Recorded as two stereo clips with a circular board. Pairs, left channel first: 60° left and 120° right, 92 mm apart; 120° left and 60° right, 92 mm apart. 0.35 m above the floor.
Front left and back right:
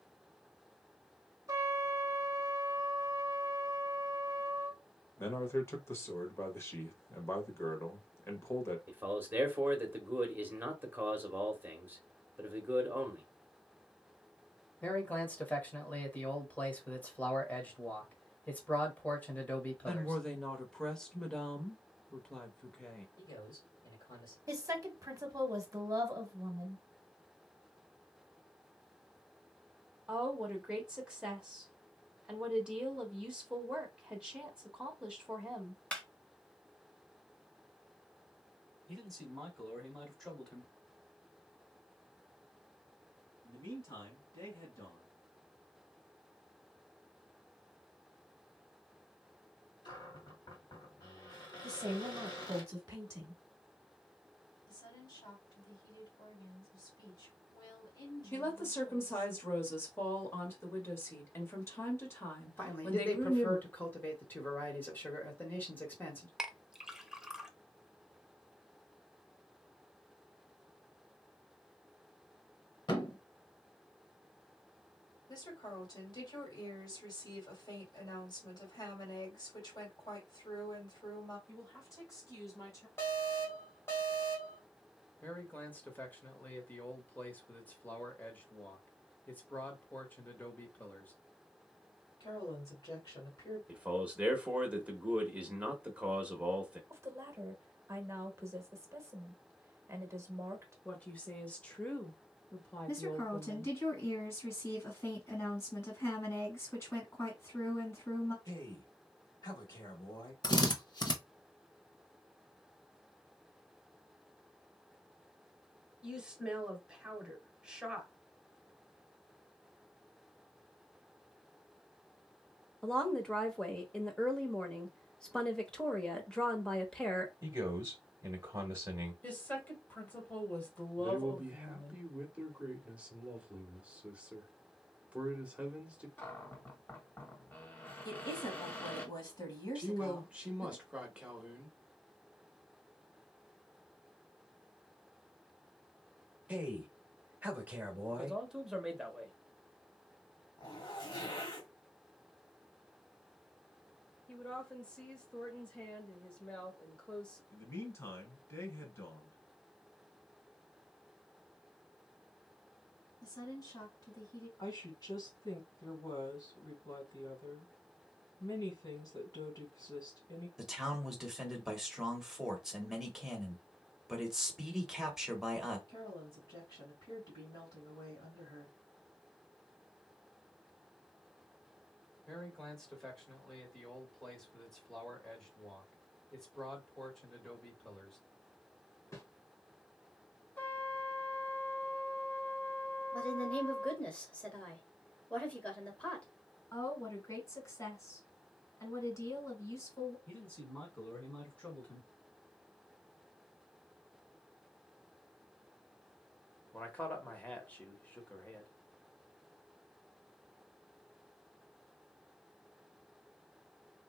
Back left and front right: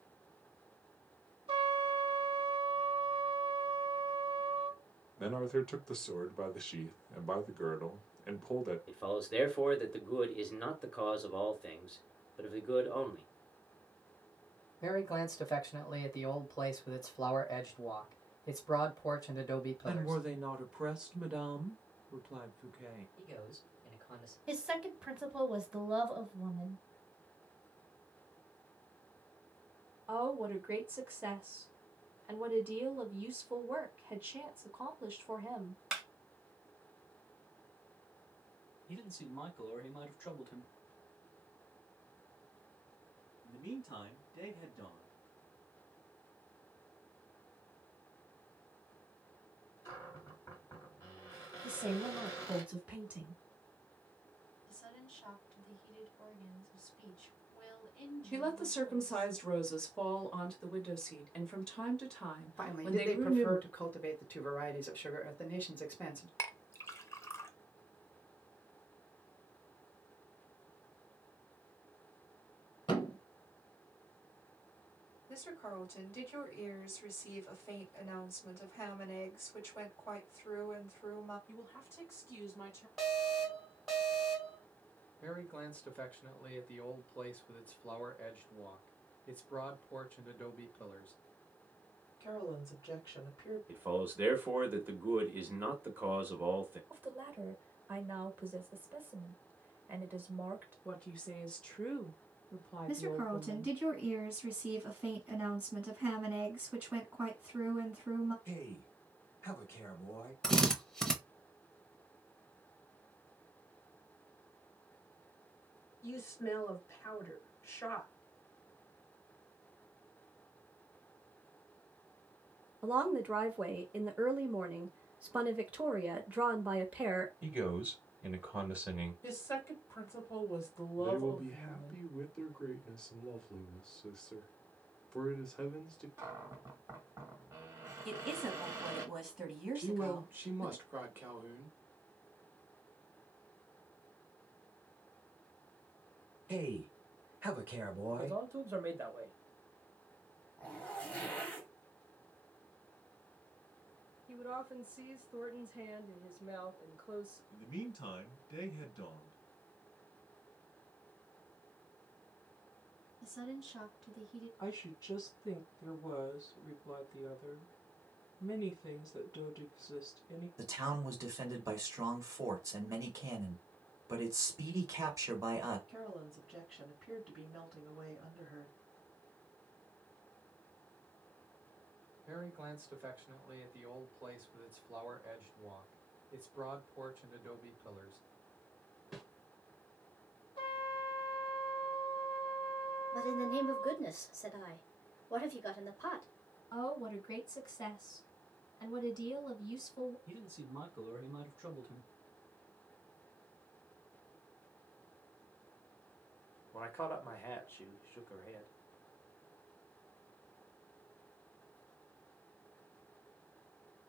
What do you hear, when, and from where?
1.5 s a trumpet: 65° right, 0.6 m
5.2 s a man speaking: 40° left, 0.9 m
8.9 s a man speaking: 170° right, 0.9 m
14.8 s a man speaking: 125° left, 1.1 m
19.9 s a woman speaking: 5° right, 0.8 m
23.2 s a man speaking: 40° left, 2.0 m
24.5 s a woman speaking: 135° right, 1.1 m
30.1 s a woman speaking: 60° right, 0.8 m
35.9 s a clap: 10° left, 1.2 m
38.9 s a man speaking: 140° left, 1.4 m
43.4 s a man speaking: 90° left, 1.8 m
49.9 s a cupboard door: 70° left, 1.8 m
51.6 s a woman speaking: 130° right, 1.4 m
54.7 s a woman speaking: 40° left, 2 m
58.3 s a woman speaking: 50° left, 1.3 m
62.6 s a man speaking: 85° left, 1.3 m
66.4 s a clink: 160° left, 0.5 m
72.9 s a thud: 90° left, 1.3 m
75.3 s a woman speaking: 65° left, 2.0 m
81.5 s a woman speaking: 80° left, 1.8 m
83.0 s an alarm: 30° left, 1.4 m
85.2 s a man speaking: 80° left, 1.0 m
92.2 s a woman speaking: 70° left, 1.7 m
93.7 s a man speaking: 70° right, 0.9 m
96.9 s a woman speaking: 105° right, 1.0 m
100.8 s a woman speaking: 75° left, 0.9 m
102.9 s a woman speaking: 10° left, 1.7 m
108.5 s a man speaking: 70° left, 1.4 m
110.4 s a drill: 35° left, 0.7 m
116.0 s a woman speaking: 165° left, 1.1 m
122.8 s a woman speaking: 10° right, 0.8 m
127.4 s a man speaking: 130° right, 1.0 m
129.2 s a woman speaking: 110° left, 1.5 m
131.0 s a man speaking: 175° right, 1.0 m
136.2 s a cupboard door: 5° right, 0.9 m
138.1 s a woman speaking: 25° left, 1.7 m
139.8 s a man speaking: 65° right, 1.0 m
146.5 s a man speaking: 80° right, 1.3 m
148.1 s a man speaking: 40° right, 0.9 m
150.6 s a zipper: 45° left, 1.9 m
154.3 s a woman speaking: 5° right, 1.1 m
157.5 s a man speaking: 110° left, 1.3 m
163.2 s a woman speaking: 30° left, 2 m
164.6 s a woman speaking: 80° left, 2 m
170.6 s a man speaking: 35° right, 1.2 m
175.9 s a woman speaking: 25° left, 1.9 m
182.3 s a man speaking: 15° right, 1.5 m
189.1 s a whoosh: 25° left, 0.7 m
190.6 s a trumpet: 130° left, 0.7 m
193.1 s a woman speaking: 120° left, 1.3 m
196.7 s a woman speaking: 105° left, 1.5 m
200.3 s a man speaking: 5° right, 1.6 m
206.7 s a man speaking: 105° left, 0.9 m